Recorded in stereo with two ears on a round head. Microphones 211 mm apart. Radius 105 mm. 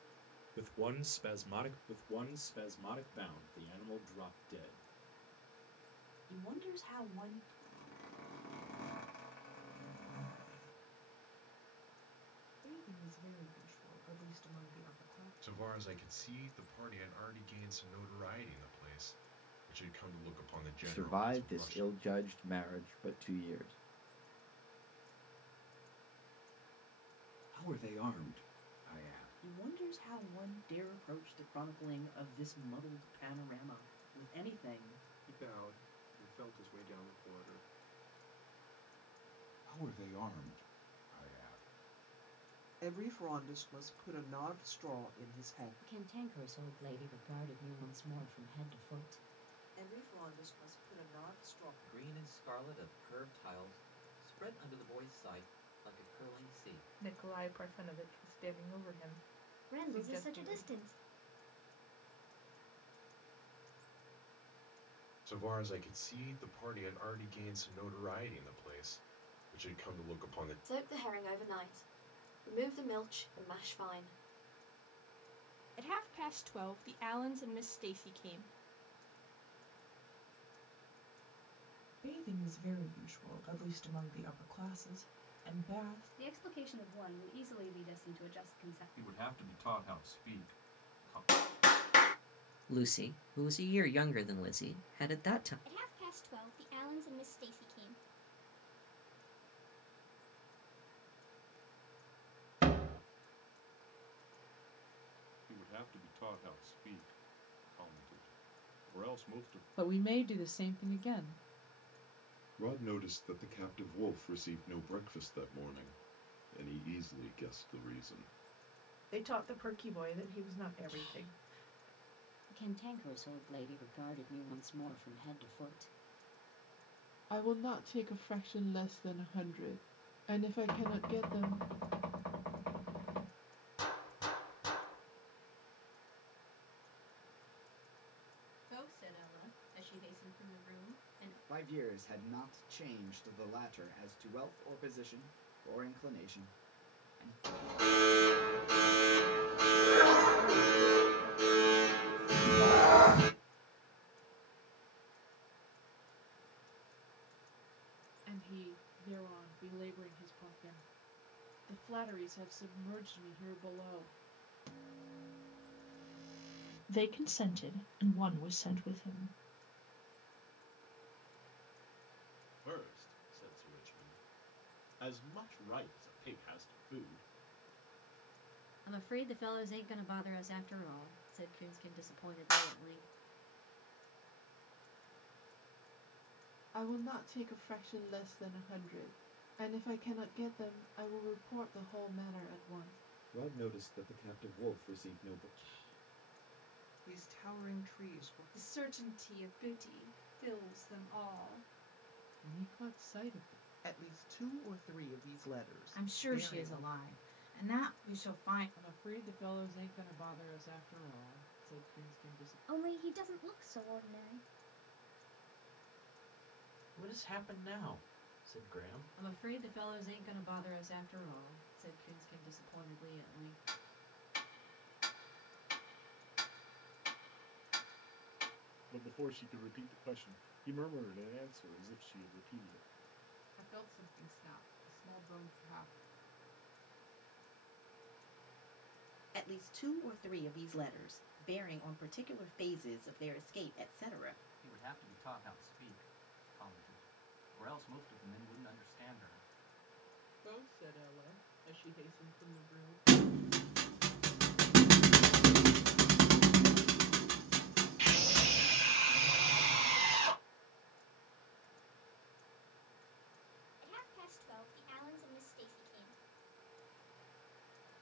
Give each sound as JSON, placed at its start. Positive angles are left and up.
{"t": 0.6, "sound": "a man speaking", "side_deg": -45, "distance_m": 0.6}
{"t": 1.9, "sound": "a man speaking", "side_deg": 15, "distance_m": 1.3}
{"t": 6.3, "sound": "a woman speaking", "side_deg": 20, "distance_m": 1.8}
{"t": 7.6, "sound": "a zipper", "side_deg": 40, "distance_m": 1.2}
{"t": 12.6, "sound": "a woman speaking", "side_deg": 5, "distance_m": 1.8}
{"t": 15.4, "sound": "a man speaking", "side_deg": -50, "distance_m": 1.1}
{"t": 20.8, "sound": "a man speaking", "side_deg": 5, "distance_m": 0.5}
{"t": 27.5, "sound": "a man speaking", "side_deg": 35, "distance_m": 1.1}
{"t": 29.4, "sound": "a woman speaking", "side_deg": 40, "distance_m": 1.3}
{"t": 35.3, "sound": "a man speaking", "side_deg": 45, "distance_m": 1.7}
{"t": 39.7, "sound": "a man speaking", "side_deg": 20, "distance_m": 0.8}
{"t": 42.8, "sound": "a woman speaking", "side_deg": -10, "distance_m": 1.0}
{"t": 45.8, "sound": "a woman speaking", "side_deg": -30, "distance_m": 0.9}
{"t": 49.8, "sound": "a woman speaking", "side_deg": 55, "distance_m": 1.6}
{"t": 51.8, "sound": "a man speaking", "side_deg": 45, "distance_m": 1.6}
{"t": 57.0, "sound": "a woman speaking", "side_deg": 10, "distance_m": 0.8}
{"t": 59.7, "sound": "a woman speaking", "side_deg": -55, "distance_m": 0.7}
{"t": 65.3, "sound": "a man speaking", "side_deg": 15, "distance_m": 1.5}
{"t": 70.7, "sound": "a woman speaking", "side_deg": 65, "distance_m": 1.7}
{"t": 75.8, "sound": "a woman speaking", "side_deg": -5, "distance_m": 0.6}
{"t": 82.0, "sound": "a woman speaking", "side_deg": 5, "distance_m": 2.0}
{"t": 86.2, "sound": "a woman speaking", "side_deg": 30, "distance_m": 1.8}
{"t": 89.0, "sound": "a man speaking", "side_deg": 15, "distance_m": 1.9}
{"t": 91.3, "sound": "a clap", "side_deg": 35, "distance_m": 0.6}
{"t": 92.7, "sound": "a man speaking", "side_deg": 40, "distance_m": 0.5}
{"t": 95.7, "sound": "a woman speaking", "side_deg": -25, "distance_m": 0.9}
{"t": 102.6, "sound": "a door slam", "side_deg": -30, "distance_m": 0.7}
{"t": 105.5, "sound": "a man speaking", "side_deg": -30, "distance_m": 0.7}
{"t": 109.8, "sound": "a woman speaking", "side_deg": 20, "distance_m": 0.5}
{"t": 112.6, "sound": "a man speaking", "side_deg": 35, "distance_m": 0.9}
{"t": 119.1, "sound": "a woman speaking", "side_deg": 0, "distance_m": 1.3}
{"t": 120.9, "sound": "whispering", "side_deg": 55, "distance_m": 1.6}
{"t": 122.5, "sound": "a woman speaking", "side_deg": 25, "distance_m": 0.6}
{"t": 127.3, "sound": "a woman speaking", "side_deg": 25, "distance_m": 0.5}
{"t": 130.7, "sound": "knocking", "side_deg": 45, "distance_m": 1.5}
{"t": 133.8, "sound": "a gunshot", "side_deg": 20, "distance_m": 0.9}
{"t": 138.7, "sound": "a woman speaking", "side_deg": 55, "distance_m": 2.0}
{"t": 141.5, "sound": "a man speaking", "side_deg": -50, "distance_m": 0.7}
{"t": 147.4, "sound": "an alarm", "side_deg": -15, "distance_m": 1.6}
{"t": 152.3, "sound": "a cat meowing", "side_deg": 65, "distance_m": 1.5}
{"t": 158.3, "sound": "a woman speaking", "side_deg": -25, "distance_m": 0.7}
{"t": 164.7, "sound": "a microwave", "side_deg": -30, "distance_m": 1.0}
{"t": 166.9, "sound": "a woman speaking", "side_deg": 25, "distance_m": 0.6}
{"t": 172.7, "sound": "a man speaking", "side_deg": 50, "distance_m": 1.2}
{"t": 178.9, "sound": "a woman speaking", "side_deg": 50, "distance_m": 0.6}
{"t": 182.5, "sound": "a clap", "side_deg": 15, "distance_m": 1.8}
{"t": 186.7, "sound": "a woman speaking", "side_deg": 15, "distance_m": 1.2}
{"t": 193.3, "sound": "a man speaking", "side_deg": 30, "distance_m": 0.9}
{"t": 195.6, "sound": "whispering", "side_deg": -50, "distance_m": 1.0}
{"t": 197.1, "sound": "a woman speaking", "side_deg": 40, "distance_m": 1.0}
{"t": 198.5, "sound": "a woman speaking", "side_deg": 55, "distance_m": 1.3}
{"t": 202.4, "sound": "a woman speaking", "side_deg": -25, "distance_m": 0.5}
{"t": 203.8, "sound": "a woman speaking", "side_deg": 15, "distance_m": 0.5}
{"t": 205.9, "sound": "a woman speaking", "side_deg": 40, "distance_m": 1.1}
{"t": 208.8, "sound": "a woman speaking", "side_deg": 15, "distance_m": 0.6}
{"t": 212.7, "sound": "a woman speaking", "side_deg": -45, "distance_m": 0.5}
{"t": 217.0, "sound": "a man speaking", "side_deg": 10, "distance_m": 1.7}
{"t": 219.2, "sound": "a woman speaking", "side_deg": 50, "distance_m": 2.0}
{"t": 223.7, "sound": "ticking", "side_deg": 35, "distance_m": 1.1}
{"t": 228.9, "sound": "a man speaking", "side_deg": 5, "distance_m": 0.7}
{"t": 233.6, "sound": "a woman speaking", "side_deg": 35, "distance_m": 1.9}
{"t": 239.3, "sound": "a woman speaking", "side_deg": 35, "distance_m": 1.4}
{"t": 244.6, "sound": "a man speaking", "side_deg": 10, "distance_m": 1.9}
{"t": 250.4, "sound": "a woman speaking", "side_deg": 25, "distance_m": 1.6}
{"t": 253.1, "sound": "a thud", "side_deg": -55, "distance_m": 0.5}
{"t": 258.0, "sound": "a scream", "side_deg": -25, "distance_m": 1.1}
{"t": 263.8, "sound": "a woman speaking", "side_deg": 45, "distance_m": 1.7}